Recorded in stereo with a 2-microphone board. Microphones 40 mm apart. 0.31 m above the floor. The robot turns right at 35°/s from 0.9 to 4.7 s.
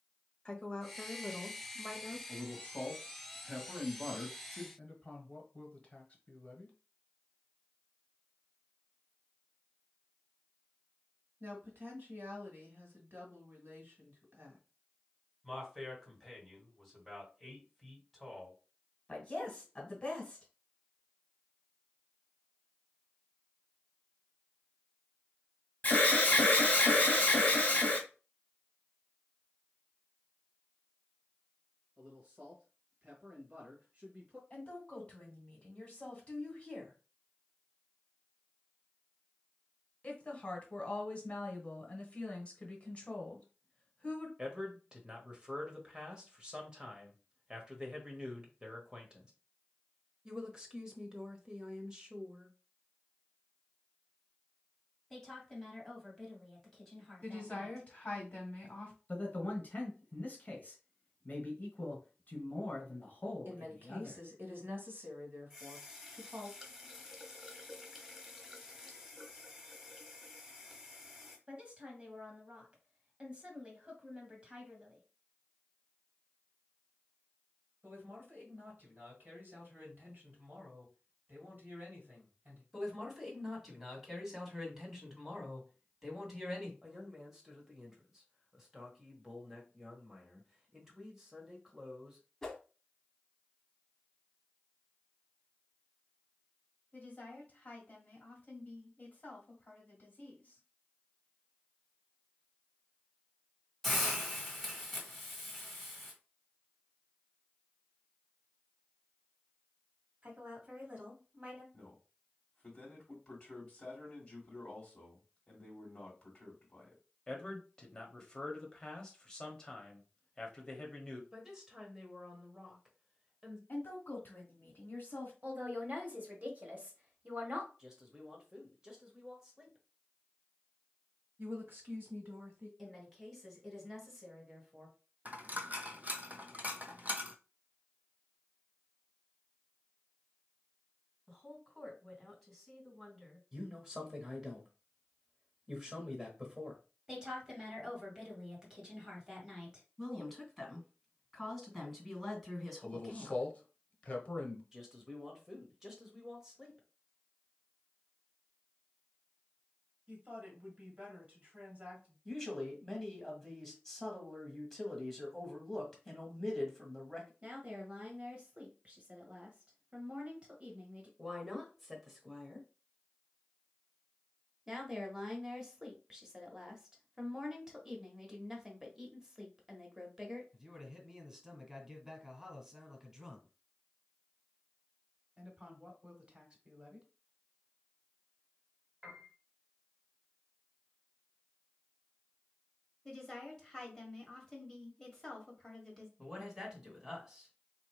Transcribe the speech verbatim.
I go out very little, minor. A little salt, pepper, and butter should. And upon what will the tax be levied? Now, potentiality has a double relation to X. My fair companion was about eight feet tall. But yes, of the best. A little salt, pepper, and butter should be put. And don't go to any meeting yourself, do you hear? If the heart were always malleable and the feelings could be controlled, who would... Edward did not refer to the past for some time after they had renewed their acquaintance. You will excuse me, Dorothy, I am sure. They talked the matter over bitterly at the kitchen hearth. The desire night. to hide them may often... So that the one-tenth, in this case, may be equal to more than the whole. In many cases, other. It is necessary, therefore, to talk. By this time they were on the rock, and suddenly Hook remembered Tiger Lily. But if Marfa Ignatievna carries out her intention tomorrow, they won't hear anything. And but if Marfa Ignatievna carries out her intention tomorrow, they won't hear any. A young man stood at the entrance, a stocky, bull-necked young miner, in tweed Sunday clothes. The desire to hide them may often be itself a part of the disease. I go out very little, minor. No, for then it would perturb Saturn and Jupiter also, and they were not perturbed by it. Edward did not refer to the past for some time after they had renewed. By this time they were on the rock, and... And don't go to any meeting yourself. Although your nose is ridiculous, you are not... Just as we want food, just as we want sleep. You will excuse me, Dorothy. In many cases, it is necessary, therefore. The whole court went out to see the wonder. You know something I don't. You've shown me that before. They talked the matter over bitterly at the kitchen hearth that night. William took them, caused them to be led through his whole camp. A little salt, pepper, and... Just as we want food, just as we want sleep. He thought it would be better to transact. Usually, many of these subtler utilities are overlooked and omitted from the record. Now they are lying there asleep, she said at last. From morning till evening they do... Why not, said the squire. Now they are lying there asleep, she said at last. From morning till evening they do nothing but eat and sleep, and they grow bigger. If you were to hit me in the stomach, I'd give back a hollow sound like a drum. And upon what will the tax be levied? The desire to hide them may often be itself a part of the disease. But what has that to do with us?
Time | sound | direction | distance
0.5 | a woman speaking | 25° left (ahead or behind) | 1.0 m
2.3 | a man speaking | 130° left | 1.4 m
4.8 | a man speaking | 30° left (ahead or behind) | 1.2 m
11.4 | a woman speaking | 55° right (ahead or behind) | 1.7 m
15.4 | a man speaking | centre (ahead or behind) | 2.5 m
19.1 | a woman speaking | 20° left (ahead or behind) | 1.5 m
25.8 | an alarm | 40° left (ahead or behind) | 1.5 m
32.0 | a man speaking | 30° right (ahead or behind) | 1.3 m
34.5 | a woman speaking | 25° left (ahead or behind) | 1.9 m
40.0 | a woman speaking | 30° left (ahead or behind) | 1.2 m
44.4 | a man speaking | 25° right (ahead or behind) | 1.1 m
50.2 | a woman speaking | 20° right (ahead or behind) | 0.9 m
55.1 | a woman speaking | 5° left (ahead or behind) | 2 m
57.2 | a woman speaking | 30° left (ahead or behind) | 1.8 m
59.1 | a man speaking | 45° left (ahead or behind) | 1.4 m
63.5 | a woman speaking | 60° right (ahead or behind) | 1.7 m
65.5 | a running tap | 10° right (ahead or behind) | 1.1 m
71.5 | a woman speaking | 30° right (ahead or behind) | 1.5 m
77.8 | a man speaking | 50° right (ahead or behind) | 2 m
82.7 | a man speaking | 10° right (ahead or behind) | 2.0 m
86.8 | a man speaking | 10° right (ahead or behind) | 1.4 m
92.4 | a whoosh | 15° left (ahead or behind) | 0.7 m
96.9 | a woman speaking | 40° left (ahead or behind) | 1.7 m
103.8 | a hiss | centre (ahead or behind) | 2.5 m
110.2 | a woman speaking | 35° right (ahead or behind) | 1.8 m
111.7 | a man speaking | 20° left (ahead or behind) | 1.7 m
117.3 | a man speaking | 15° left (ahead or behind) | 1.2 m
121.3 | a woman speaking | 10° right (ahead or behind) | 1.2 m
123.7 | a woman speaking | 50° left (ahead or behind) | 1.5 m
125.4 | a man speaking | 40° right (ahead or behind) | 1.4 m
127.8 | a man speaking | 15° right (ahead or behind) | 1.1 m
131.4 | a woman speaking | 55° right (ahead or behind) | 1.5 m
132.8 | a woman speaking | 5° right (ahead or behind) | 2 m
135.2 | a dropped coin | 45° right (ahead or behind) | 0.6 m
141.3 | a woman speaking | centre (ahead or behind) | 2.5 m
143.5 | a man speaking | 5° right (ahead or behind) | 1.2 m
147.1 | a woman speaking | 15° right (ahead or behind) | 1.9 m
150.0 | a woman speaking | centre (ahead or behind) | 2.5 m
152.8 | a man speaking | 35° left (ahead or behind) | 1.0 m
154.7 | a man speaking | 10° right (ahead or behind) | 1.0 m
160.1 | a woman speaking | 40° right (ahead or behind) | 1.8 m
162.2 | a man speaking | centre (ahead or behind) | 1.1 m
167.4 | a woman speaking | 30° right (ahead or behind) | 1.1 m
171.2 | a woman speaking | centre (ahead or behind) | 0.9 m
174.7 | a woman speaking | 15° right (ahead or behind) | 1.0 m
180.5 | a man speaking | 15° right (ahead or behind) | 1.6 m
185.4 | a man speaking | 30° right (ahead or behind) | 1.3 m
189.0 | a piano | 10° right (ahead or behind) | 2 m
193.1 | a woman speaking | 10° left (ahead or behind) | 1.6 m
196.2 | a man speaking | 15° right (ahead or behind) | 1.9 m